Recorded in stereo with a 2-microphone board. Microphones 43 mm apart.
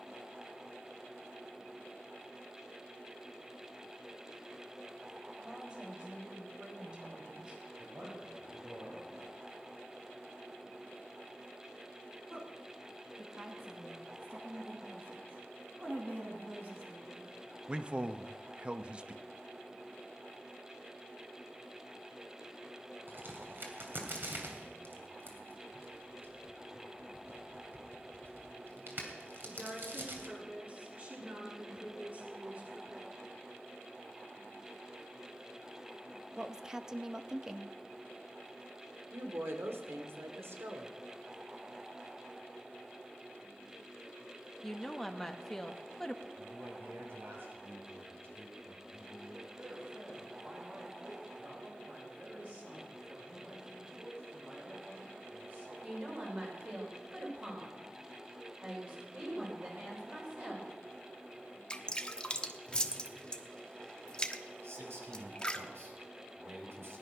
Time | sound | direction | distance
5.4 | a woman speaking | 20° right (ahead or behind) | 4 m
7.8 | a man speaking | 70° right (ahead or behind) | 5 m
12.3 | a woman speaking | 70° right (ahead or behind) | 8.5 m
17.7 | a man speaking | 25° right (ahead or behind) | 0.8 m
23.1 | a crack | 55° right (ahead or behind) | 2.5 m
29.4 | a woman speaking | 40° right (ahead or behind) | 9 m
36.4 | a woman speaking | 15° right (ahead or behind) | 0.8 m
39.1 | a woman speaking | 80° right | 2.5 m
44.6 | a woman speaking | 5° left (ahead or behind) | 1.2 m
46.4 | a man speaking | 65° right (ahead or behind) | 6.5 m
49.6 | a man speaking | 40° right (ahead or behind) | 5 m
55.8 | a woman speaking | 35° right (ahead or behind) | 4 m
61.7 | dripping | 20° left (ahead or behind) | 0.9 m
64.6 | a man speaking | 80° right | 4.5 m